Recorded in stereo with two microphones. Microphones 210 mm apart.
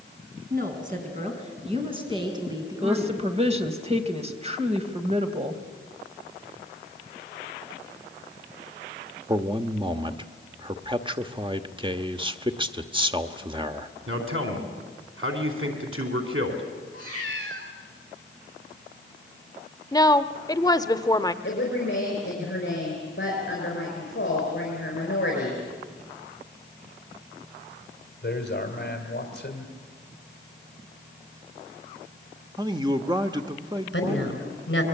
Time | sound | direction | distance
0.5 | a woman speaking | 45° right (ahead or behind) | 4 m
2.8 | a woman speaking | 30° right (ahead or behind) | 1.9 m
9.3 | a man speaking | 25° right (ahead or behind) | 0.9 m
14.1 | a man speaking | 75° right (ahead or behind) | 3.5 m
16.9 | a cat meowing | 70° right (ahead or behind) | 5 m
19.9 | a woman speaking | 15° left (ahead or behind) | 0.8 m
21.4 | a woman speaking | 55° left (ahead or behind) | 5 m
28.2 | a man speaking | 50° left (ahead or behind) | 2.5 m
32.6 | a man speaking | 20° right (ahead or behind) | 0.9 m
33.9 | a woman speaking | 55° left (ahead or behind) | 4.5 m